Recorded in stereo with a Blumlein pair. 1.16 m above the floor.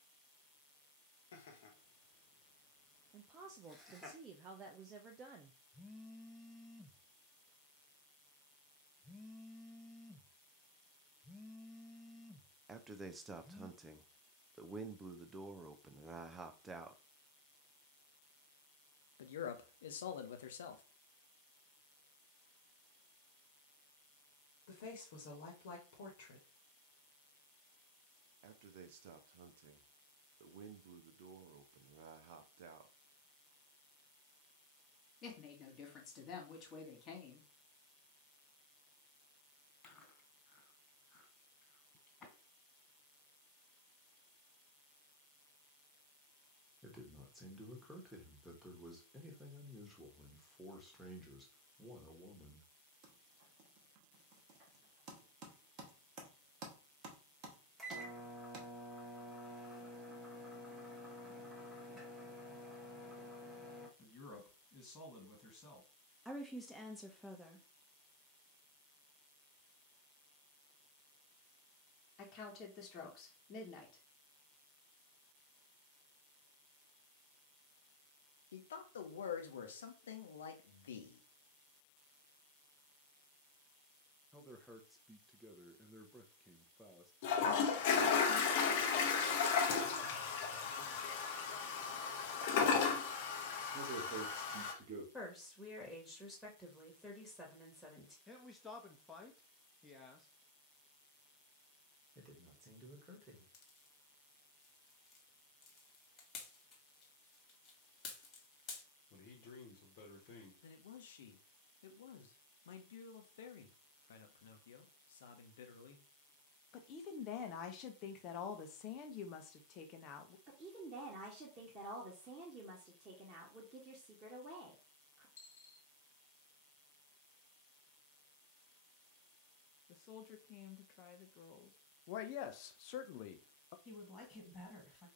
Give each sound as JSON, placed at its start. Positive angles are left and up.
{"t": 1.3, "sound": "laughter", "azimuth_deg": 65, "distance_m": 1.2}
{"t": 3.1, "sound": "a woman speaking", "azimuth_deg": -25, "distance_m": 0.5}
{"t": 5.7, "sound": "a phone buzzing", "azimuth_deg": 10, "distance_m": 0.7}
{"t": 12.7, "sound": "a man speaking", "azimuth_deg": -15, "distance_m": 0.6}
{"t": 19.2, "sound": "a man speaking", "azimuth_deg": 60, "distance_m": 0.7}
{"t": 24.7, "sound": "a woman speaking", "azimuth_deg": 55, "distance_m": 1.3}
{"t": 28.4, "sound": "a man speaking", "azimuth_deg": -50, "distance_m": 0.7}
{"t": 35.2, "sound": "a woman speaking", "azimuth_deg": 35, "distance_m": 1.7}
{"t": 39.8, "sound": "chewing", "azimuth_deg": 20, "distance_m": 2.0}
{"t": 46.8, "sound": "a man speaking", "azimuth_deg": 0, "distance_m": 1.5}
{"t": 53.0, "sound": "typing on a keyboard", "azimuth_deg": -40, "distance_m": 1.3}
{"t": 57.8, "sound": "a microwave", "azimuth_deg": -10, "distance_m": 1.0}
{"t": 64.0, "sound": "a man speaking", "azimuth_deg": 20, "distance_m": 2.0}
{"t": 66.2, "sound": "a woman speaking", "azimuth_deg": 0, "distance_m": 1.2}
{"t": 72.2, "sound": "a woman speaking", "azimuth_deg": 35, "distance_m": 1.3}
{"t": 78.5, "sound": "a man speaking", "azimuth_deg": 65, "distance_m": 0.9}
{"t": 84.3, "sound": "a man speaking", "azimuth_deg": 0, "distance_m": 0.9}
{"t": 87.2, "sound": "a toilet flushing", "azimuth_deg": 50, "distance_m": 0.8}
{"t": 93.7, "sound": "a man speaking", "azimuth_deg": -45, "distance_m": 1.4}
{"t": 95.1, "sound": "a woman speaking", "azimuth_deg": 0, "distance_m": 1.6}
{"t": 98.3, "sound": "a man speaking", "azimuth_deg": 5, "distance_m": 1.2}
{"t": 102.2, "sound": "a man speaking", "azimuth_deg": -25, "distance_m": 1.5}
{"t": 103.5, "sound": "a pop", "azimuth_deg": 30, "distance_m": 1.7}
{"t": 109.1, "sound": "a man speaking", "azimuth_deg": 45, "distance_m": 1.2}
{"t": 110.6, "sound": "a man speaking", "azimuth_deg": 60, "distance_m": 0.9}
{"t": 116.7, "sound": "a woman speaking", "azimuth_deg": 35, "distance_m": 0.9}
{"t": 120.5, "sound": "a woman speaking", "azimuth_deg": -25, "distance_m": 1.4}
{"t": 125.4, "sound": "a dropped coin", "azimuth_deg": 60, "distance_m": 1.3}
{"t": 129.9, "sound": "a woman speaking", "azimuth_deg": 35, "distance_m": 0.7}
{"t": 132.1, "sound": "a man speaking", "azimuth_deg": 45, "distance_m": 0.6}
{"t": 133.8, "sound": "a woman speaking", "azimuth_deg": 20, "distance_m": 2.0}